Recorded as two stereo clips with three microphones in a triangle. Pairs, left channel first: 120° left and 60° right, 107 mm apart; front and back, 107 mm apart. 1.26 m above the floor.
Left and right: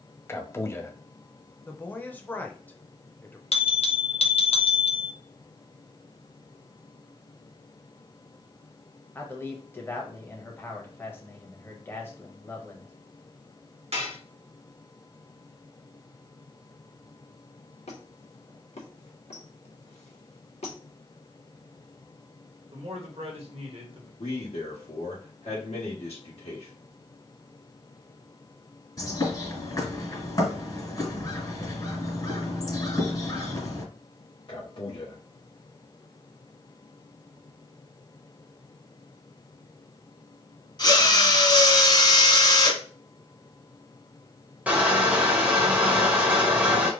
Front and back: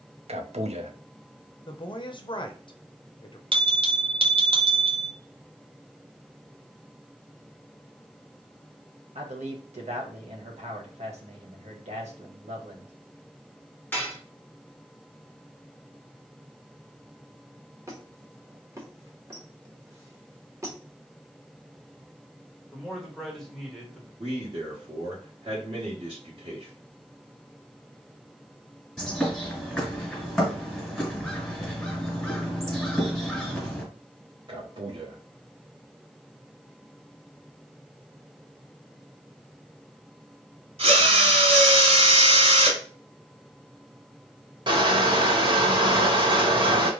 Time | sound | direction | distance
0.3 | a man speaking | 170° right | 0.6 m
1.7 | a man speaking | 45° left | 0.5 m
3.5 | a bell | 145° left | 0.7 m
9.2 | a man speaking | 170° right | 1.1 m
13.9 | dishes clattering | 70° right | 1.1 m
17.9 | a squeak | 115° left | 1.0 m
22.7 | a man speaking | 85° right | 1.3 m
24.2 | a man speaking | 140° left | 1.3 m
29.0 | a bird | 85° left | 1.4 m
34.5 | a man speaking | 145° left | 0.7 m
40.8 | a drill | 160° left | 1.8 m
44.7 | crushing | 140° right | 0.9 m